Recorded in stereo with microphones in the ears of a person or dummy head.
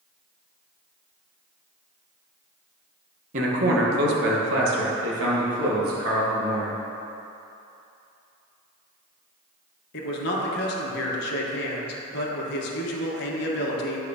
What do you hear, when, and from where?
3.3 s a man speaking: 45° right (ahead or behind), 1.2 m; by 6.8 s 75° right (ahead or behind), 2.5 m
9.9 s a man speaking: 60° left (ahead or behind), 1.2 m